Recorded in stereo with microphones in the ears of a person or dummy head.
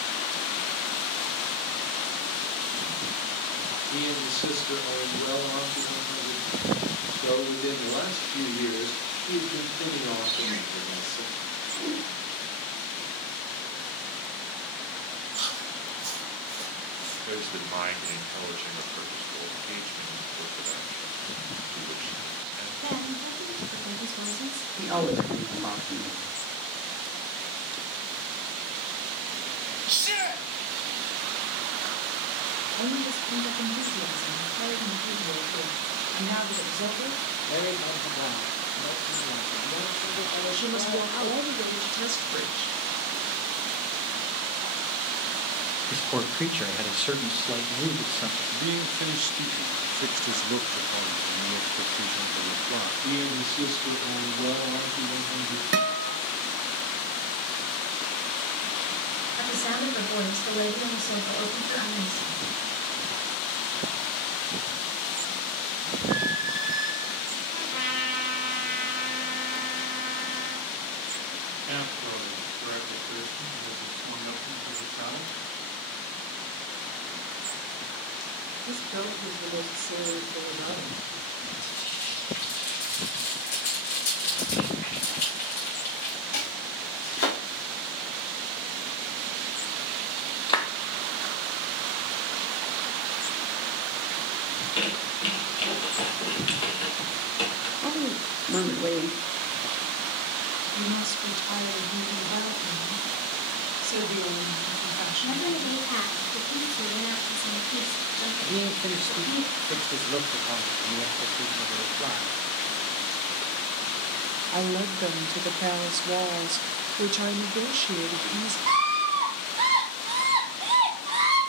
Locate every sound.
3.9 s a man speaking: 75° left (ahead or behind), 2 m
10.2 s a ringtone: 75° right (ahead or behind), 3 m
11.7 s a whoosh: 20° right (ahead or behind), 4.5 m
15.3 s chewing: 30° right (ahead or behind), 5.5 m
17.3 s a man speaking: 45° right (ahead or behind), 1.1 m
22.8 s a woman speaking: 70° right (ahead or behind), 2.0 m
24.8 s a man speaking: 10° right (ahead or behind), 4 m
29.9 s a shout: 45° right (ahead or behind), 1.1 m
32.8 s a woman speaking: 75° right (ahead or behind), 3 m
37.5 s a man speaking: 55° left (ahead or behind), 0.7 m
40.5 s a woman speaking: 65° right (ahead or behind), 1.3 m
45.9 s a man speaking: 5° right (ahead or behind), 0.9 m
48.5 s a man speaking: 65° right (ahead or behind), 0.6 m
53.0 s a man speaking: 45° left (ahead or behind), 5.5 m
55.7 s a guitar: 55° right (ahead or behind), 0.7 m
59.4 s a woman speaking: 55° left (ahead or behind), 5.5 m
66.1 s a squeak: 20° right (ahead or behind), 1.1 m
67.5 s a trumpet: 65° left (ahead or behind), 4 m
71.7 s a man speaking: 70° right (ahead or behind), 1.9 m
78.7 s a woman speaking: 75° right (ahead or behind), 1.6 m
81.6 s frying: 50° left (ahead or behind), 4.5 m
86.3 s chopping: 60° left (ahead or behind), 2.5 m
90.5 s a clap: 25° left (ahead or behind), 0.9 m
94.5 s a squeak: 25° left (ahead or behind), 1.4 m
97.8 s a woman speaking: 10° right (ahead or behind), 1.0 m
100.7 s a woman speaking: 70° right (ahead or behind), 2.0 m
105.2 s a woman speaking: 70° left (ahead or behind), 2.5 m
108.4 s a man speaking: 25° right (ahead or behind), 0.9 m
114.5 s a woman speaking: 40° right (ahead or behind), 0.7 m
118.7 s a scream: 35° right (ahead or behind), 5 m